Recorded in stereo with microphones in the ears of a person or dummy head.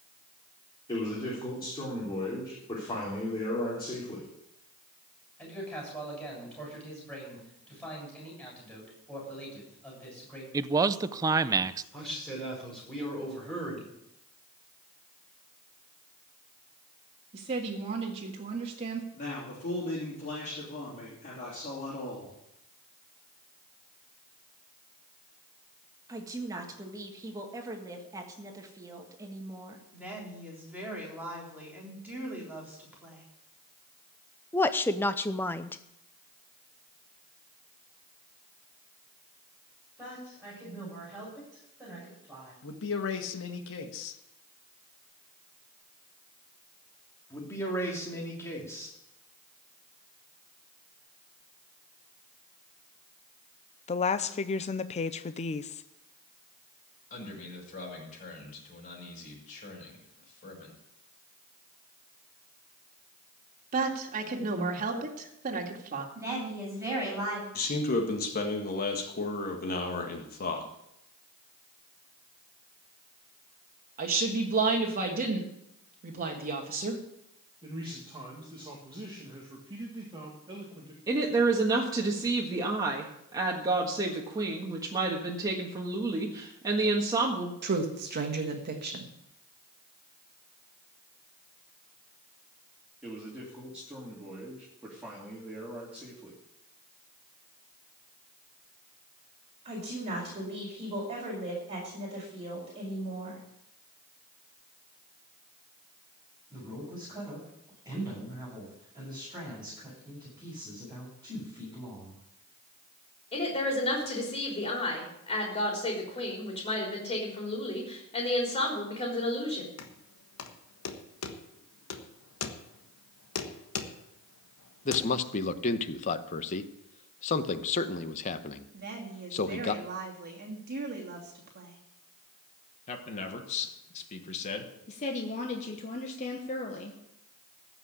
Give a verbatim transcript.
It was a difficult, stormy voyage, but finally they arrived safely. Edgar Caswell again tortured his brain to find any antidote or relative of this great... It was the climax. Hush, said Athos, we are overheard. He said he wanted you to understand. Now, the full meaning flashed upon me, and I saw it all. I do not believe he will ever live at Netherfield anymore. Then he is very lively and dearly loves to play. What should not you mind? But I could no more help it than I could fly. Would be a race in any case. Would be a race in any case. The last figures on the page were these. Under me the throbbing turned to an uneasy churning of ferment. But I could no more help it than I could fly. Then he is very lively. He seemed to have been spending the last quarter of an hour in thought. I should be blind if I didn't, replied the officer. In recent times, this opposition has repeatedly found eloquent... In it there is enough to deceive the eye. Add God Save the Queen, which might have been taken from Lully, and the ensemble... Truth stranger than fiction. It was a difficult, stormy voyage, but finally they arrived safely. I do not believe he will ever live at Netherfield anymore. The rope was cut up and unraveled, and the strands cut into pieces about two feet long. In it there is enough to deceive the eye. Add God Save the Queen, which might have been taken from Lully, and the ensemble becomes an illusion. This must be looked into, thought Percy. Something certainly was happening. Then he is so very he got... lively and dearly loves to play. Captain Everts, the speaker said. He said he wanted you to understand thoroughly.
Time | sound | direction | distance
0.9 | a man speaking | 25° left (ahead or behind) | 3.5 m
5.4 | a man speaking | 5° left (ahead or behind) | 7.5 m
10.5 | a man speaking | 20° right (ahead or behind) | 0.6 m
11.9 | a man speaking | centre (ahead or behind) | 5.5 m
17.3 | a woman speaking | 30° right (ahead or behind) | 1.7 m
19.1 | a man speaking | 40° left (ahead or behind) | 3.5 m
26.1 | a woman speaking | 20° right (ahead or behind) | 1.7 m
29.9 | a woman speaking | 5° right (ahead or behind) | 4 m
34.5 | a woman speaking | 10° left (ahead or behind) | 0.6 m
40.0 | a woman speaking | 5° right (ahead or behind) | 7 m
42.6 | a man speaking | 75° left (ahead or behind) | 1.3 m
47.3 | a man speaking | 15° left (ahead or behind) | 3 m
53.9 | a woman speaking | 35° left (ahead or behind) | 0.6 m
57.1 | a man speaking | 45° left (ahead or behind) | 5.5 m
63.7 | a woman speaking | 45° right (ahead or behind) | 2 m
66.2 | a woman speaking | 15° right (ahead or behind) | 8.5 m
67.5 | a man speaking | 45° left (ahead or behind) | 1.8 m
74.0 | a woman speaking | 45° right (ahead or behind) | 2 m
77.6 | a man speaking | 20° right (ahead or behind) | 2 m
81.1 | a woman speaking | 20° right (ahead or behind) | 1.6 m
87.6 | a woman speaking | 50° right (ahead or behind) | 1.4 m
93.0 | a man speaking | 5° right (ahead or behind) | 3 m
99.7 | a woman speaking | 30° right (ahead or behind) | 5 m
106.5 | a man speaking | 20° right (ahead or behind) | 7.5 m
113.3 | a woman speaking | 35° left (ahead or behind) | 4 m
119.8 | knocking | 85° left | 1.4 m
124.8 | a man speaking | 40° left (ahead or behind) | 1.0 m
128.7 | a woman speaking | 50° right (ahead or behind) | 3 m
132.9 | a man speaking | 40° left (ahead or behind) | 1.7 m
134.9 | a woman speaking | 40° left (ahead or behind) | 1.2 m